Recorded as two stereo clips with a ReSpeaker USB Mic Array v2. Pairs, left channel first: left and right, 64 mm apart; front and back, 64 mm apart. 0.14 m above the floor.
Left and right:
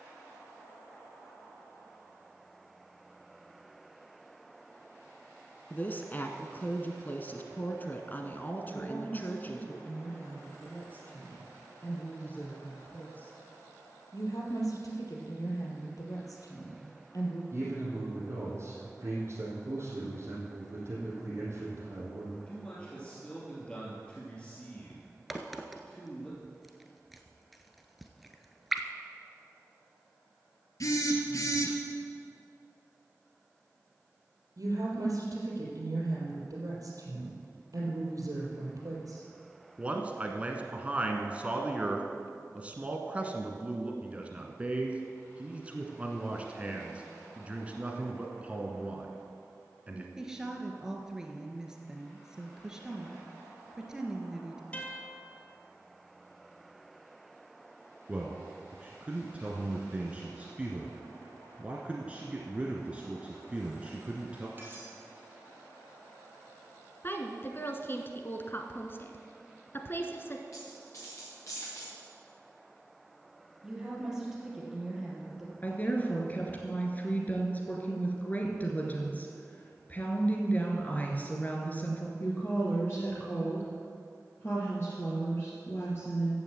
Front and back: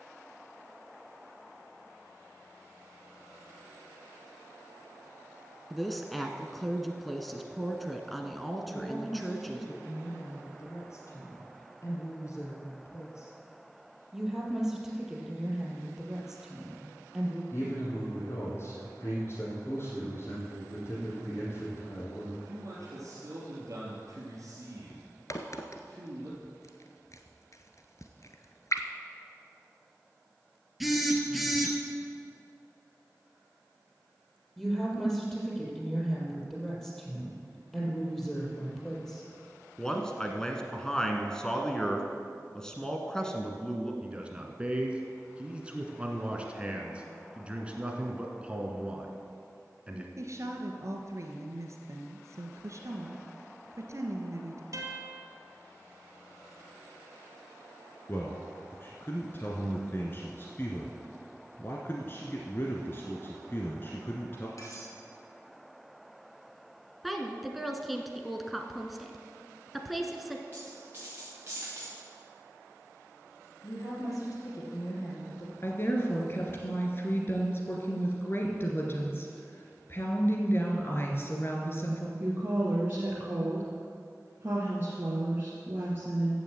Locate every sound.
5.7 s a woman speaking: 90° left, 1.2 m
8.7 s a woman speaking: 30° left, 3 m
14.1 s a woman speaking: 95° left, 3 m
17.5 s a man speaking: 50° right, 4.5 m
22.5 s a man speaking: 160° left, 3 m
25.3 s a crack: straight ahead, 1.0 m
30.8 s a phone buzzing: 90° left, 1.6 m
34.6 s a woman speaking: 85° right, 4 m
39.8 s a man speaking: 65° right, 1.4 m
44.0 s a man speaking: 135° right, 1.5 m
50.2 s a woman speaking: 170° right, 1.8 m
54.7 s a guitar: 155° left, 1.5 m
58.1 s a man speaking: 30° right, 1.3 m
64.6 s cutlery clinking: 35° right, 2.5 m
67.0 s a woman speaking: 90° left, 1.2 m
70.5 s a dropped coin: 125° left, 4.5 m
73.6 s a woman speaking: 10° right, 4 m
75.6 s a woman speaking: 35° left, 2.5 m
82.2 s a woman speaking: 130° left, 2.5 m